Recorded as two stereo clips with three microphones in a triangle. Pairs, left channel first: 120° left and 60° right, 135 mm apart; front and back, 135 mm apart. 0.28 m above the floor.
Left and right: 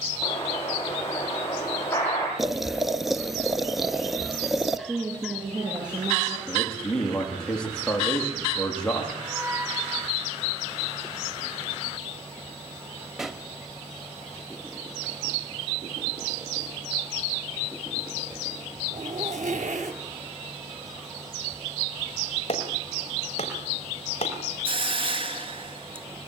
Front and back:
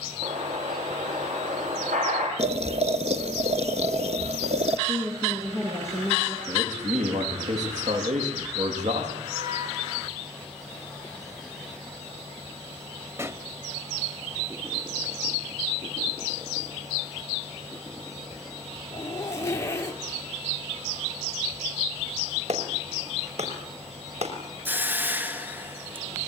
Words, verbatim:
Looks to me like a case of starvation or exhaustion.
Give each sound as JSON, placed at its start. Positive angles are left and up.
{"t": 0.2, "sound": "an explosion", "azimuth_deg": -170, "distance_m": 9.5}
{"t": 2.4, "sound": "boiling", "azimuth_deg": -150, "distance_m": 1.3}
{"t": 4.9, "sound": "a woman speaking", "azimuth_deg": -120, "distance_m": 8.5}
{"t": 6.5, "sound": "a man speaking", "azimuth_deg": -160, "distance_m": 10.0}
{"t": 9.2, "sound": "a squeak", "azimuth_deg": -120, "distance_m": 6.0}
{"t": 13.2, "sound": "a pop", "azimuth_deg": -145, "distance_m": 1.2}
{"t": 18.9, "sound": "a zipper", "azimuth_deg": -70, "distance_m": 4.0}
{"t": 22.5, "sound": "a clap", "azimuth_deg": 155, "distance_m": 5.0}
{"t": 24.6, "sound": "a hiss", "azimuth_deg": -105, "distance_m": 3.0}